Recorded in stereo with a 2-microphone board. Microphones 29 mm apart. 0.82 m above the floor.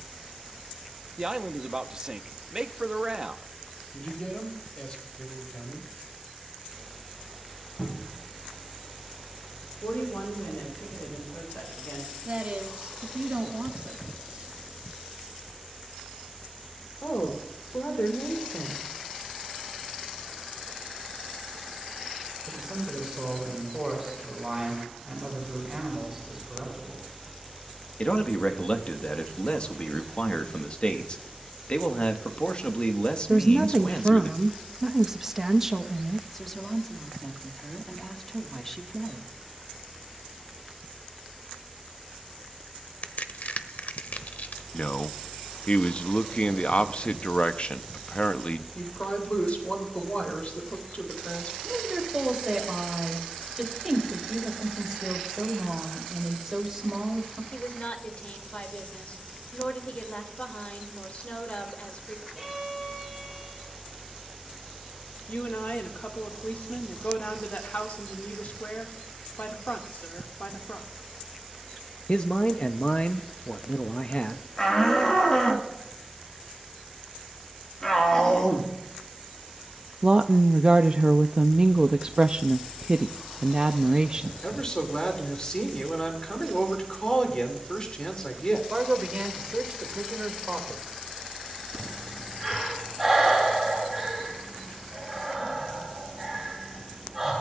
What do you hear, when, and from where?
1.2 s a man speaking: 25° right (ahead or behind), 0.9 m
3.9 s a man speaking: 30° left (ahead or behind), 5 m
7.8 s a cupboard door: 20° left (ahead or behind), 5 m
9.8 s a woman speaking: 80° left, 9 m
12.2 s a woman speaking: 45° right (ahead or behind), 2 m
17.0 s a woman speaking: 80° left, 2 m
22.5 s a man speaking: 5° right (ahead or behind), 8.5 m
28.0 s a man speaking: 40° left (ahead or behind), 1.3 m
33.3 s a woman speaking: 15° right (ahead or behind), 1.0 m
36.3 s a woman speaking: 5° left (ahead or behind), 1.7 m
43.0 s a crack: 65° left (ahead or behind), 1.0 m
44.7 s a man speaking: 35° left (ahead or behind), 0.7 m
48.8 s a woman speaking: 50° left (ahead or behind), 4 m
51.6 s a woman speaking: 10° right (ahead or behind), 4.5 m
57.5 s a woman speaking: 45° left (ahead or behind), 2.5 m
62.4 s a violin: 5° left (ahead or behind), 8 m
65.3 s a woman speaking: 60° left (ahead or behind), 2.0 m
72.1 s a man speaking: 35° left (ahead or behind), 0.6 m
74.6 s a shout: 20° left (ahead or behind), 1.6 m
80.0 s a woman speaking: 30° right (ahead or behind), 0.5 m
84.4 s a man speaking: 30° left (ahead or behind), 3 m
88.7 s a man speaking: 25° right (ahead or behind), 2.5 m
91.7 s breathing: centre (ahead or behind), 9.5 m